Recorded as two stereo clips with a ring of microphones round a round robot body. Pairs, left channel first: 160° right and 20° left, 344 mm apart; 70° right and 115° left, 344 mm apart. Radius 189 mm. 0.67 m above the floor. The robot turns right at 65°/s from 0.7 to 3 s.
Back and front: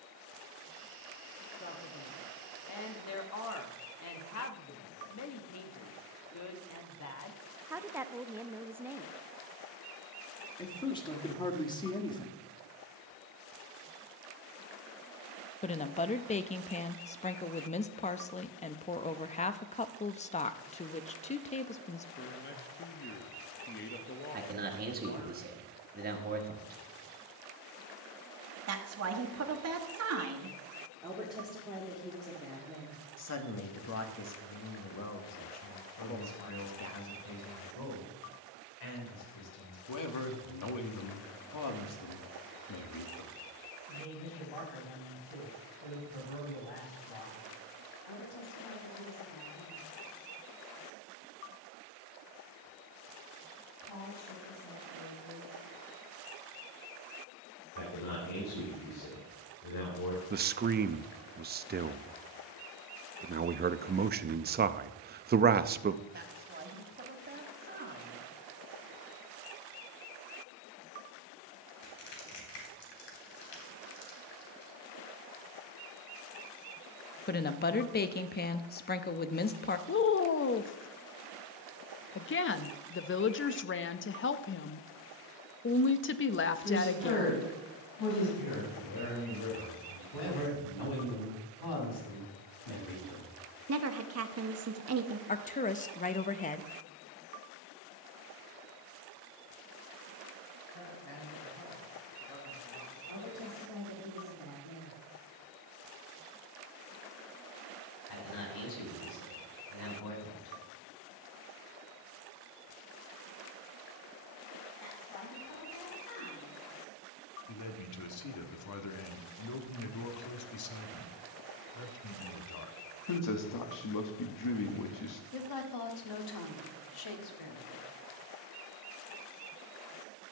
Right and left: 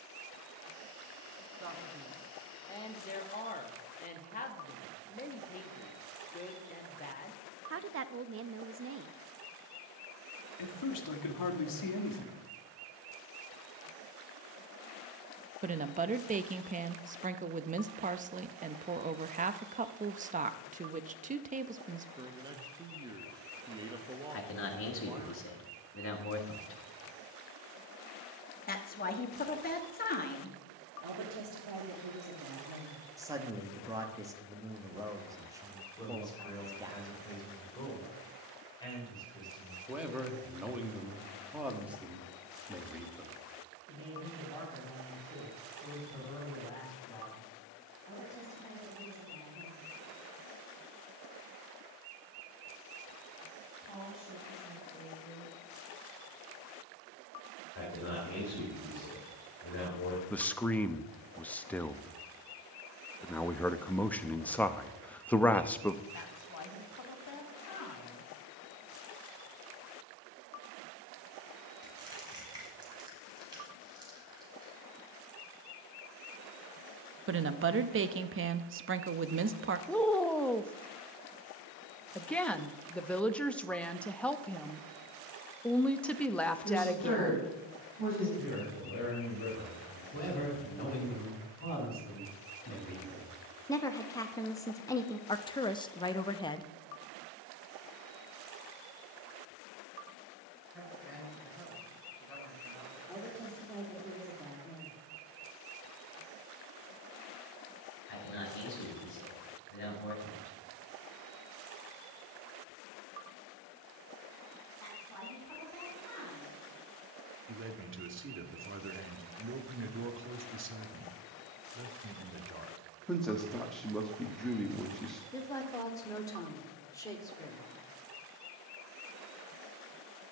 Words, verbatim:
Property. And there are, and have been, many painters, good and bad. How did that old man know his name? At first I could hardly see anything. Put in a buttered baking pan, sprinkle with minced parsley, and pour over half a cupful of stock, to which two tablespoons. For the next two years, he ate up the water. I cannot answer you, he said, without more thought. That's why he put up that sign. Albert testified that he was a bad man. Suddenly, the broad face of the moon arose and shone full as Ronald's ghastly face was gold, and was Christian's. However, knowing them, harms them, may read them. He made Mister Barker a bad man too. It was the proverbial ass job. Albert testified that he was a bad man. Paul shook his head gravely. I cannot answer you, he said, without more. The scream was still. But now we heard a commotion inside. The rasp of. That's why he put up that sign. Put in a buttered baking pan, sprinkle with minced parsley. Wolf! Again, the villagers ran to help him, only to be laughed this at again. Bird was his beautiful Laramie River. Whoever, knowing them, harms them, may read them. Never had Catherine listened to anything. Arcturus right overhead. Colonel ran for help. The governor forgot. Albert testified that he was a bad man. I cannot answer you, he said, without more thought. That's why he put up that sign. He led me to a seat at the farther end, and opening a door close beside me, left me in the dark. Princess thought she must be dreaming when she... You've got thoughts, no tongue. Shakespeare.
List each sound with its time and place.
1.6 s a man speaking: 140° left, 1.4 m; by 7.4 s 130° right, 1.4 m
7.7 s a woman speaking: 100° left, 0.6 m
10.6 s a man speaking: 80° right, 1.6 m
15.6 s a woman speaking: 155° left, 0.6 m
22.2 s a man speaking: straight behind, 1.0 m
24.3 s a man speaking: 30° right, 1.5 m
28.7 s a woman speaking: 10° right, 1.5 m
31.0 s a woman speaking: 110° left, 2.5 m
33.2 s a man speaking: 170° right, 1.5 m
36.0 s a man speaking: 145° right, 3.5 m
39.9 s a man speaking: 160° right, 1.5 m
43.9 s a man speaking: 145° right, 5.5 m
48.0 s a woman speaking: 140° right, 6.5 m
53.8 s a woman speaking: 140° right, 5 m
57.8 s a man speaking: 120° right, 4 m
60.3 s a man speaking: 15° left, 0.5 m
66.1 s a woman speaking: 40° right, 1.7 m
71.8 s crushing: 170° right, 3.5 m
77.3 s a woman speaking: 150° left, 0.8 m
79.9 s a woman speaking: 150° right, 0.7 m
86.6 s a woman speaking: 135° right, 6 m
88.4 s a man speaking: 120° right, 4 m
90.1 s a man speaking: 135° right, 5 m
93.7 s a woman speaking: 10° left, 1.1 m
95.3 s a woman speaking: 125° right, 0.6 m
100.7 s a man speaking: 155° right, 5.5 m
103.1 s a woman speaking: 155° right, 2.5 m
108.1 s a man speaking: 125° right, 6 m
114.8 s a woman speaking: 150° right, 6 m
117.5 s a man speaking: 165° left, 1.3 m
123.1 s a man speaking: 155° right, 1.1 m
125.3 s a woman speaking: 150° right, 1.8 m